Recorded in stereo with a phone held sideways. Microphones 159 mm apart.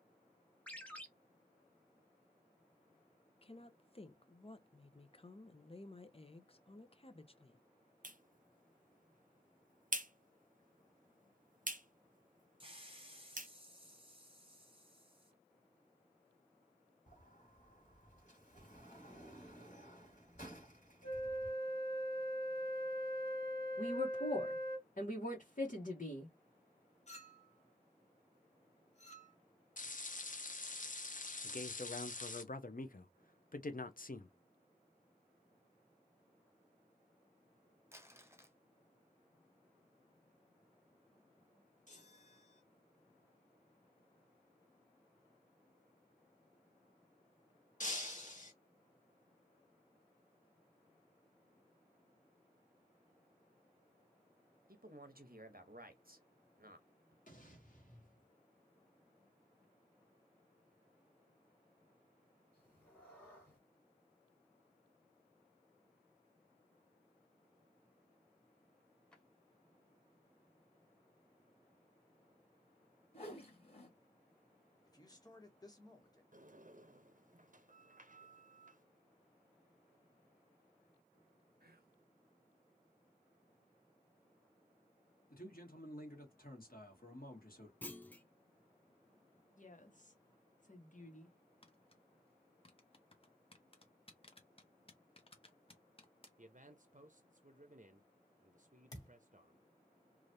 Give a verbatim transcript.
Cannot think what made me come and lay my eggs on a cabbage leaf. We were poor, and we weren't fitted to be. I gazed around for her brother Miko, but did not see him. People wanted to hear about rights, not. If you start at this moment. The two gentlemen lingered at the turnstile for a moment or so. Yes, said Beauty. The advance posts were driven in, and the Swede pressed on.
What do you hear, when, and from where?
0.7 s a ringtone: 10° left (ahead or behind), 0.8 m
3.4 s a woman speaking: 35° left (ahead or behind), 0.6 m
8.0 s a clap: 55° right (ahead or behind), 0.6 m
12.6 s a hiss: 35° right (ahead or behind), 0.8 m
17.1 s a sliding door: 50° left (ahead or behind), 2 m
21.0 s a flute: 80° right, 0.9 m
23.8 s a woman speaking: 55° left (ahead or behind), 1.1 m
27.1 s a clink: 45° left (ahead or behind), 1.0 m
29.8 s frying: 55° left (ahead or behind), 0.5 m
31.4 s a man speaking: 60° left (ahead or behind), 0.6 m
37.9 s crumpling: 15° right (ahead or behind), 0.6 m
41.9 s a chime: 50° left (ahead or behind), 1.2 m
47.8 s breaking glass: 50° left (ahead or behind), 1.2 m
54.7 s a man speaking: 65° right (ahead or behind), 0.8 m
57.3 s an explosion: 55° left (ahead or behind), 1.4 m
62.5 s a cat meowing: 10° left (ahead or behind), 1.7 m
69.1 s a drawer: 5° left (ahead or behind), 1.1 m
73.1 s a whoosh: 40° left (ahead or behind), 1.9 m
74.8 s a man speaking: 25° left (ahead or behind), 1.3 m
76.3 s a sliding door: 55° right (ahead or behind), 0.5 m
81.6 s whispering: 75° right (ahead or behind), 0.5 m
85.3 s a man speaking: 65° left (ahead or behind), 1.6 m
87.8 s a clunk: 10° left (ahead or behind), 0.6 m
89.6 s a woman speaking: 55° left (ahead or behind), 1.0 m
91.6 s tapping: 35° left (ahead or behind), 0.8 m
96.4 s a man speaking: 55° right (ahead or behind), 0.5 m
98.9 s a thud: 25° left (ahead or behind), 1.6 m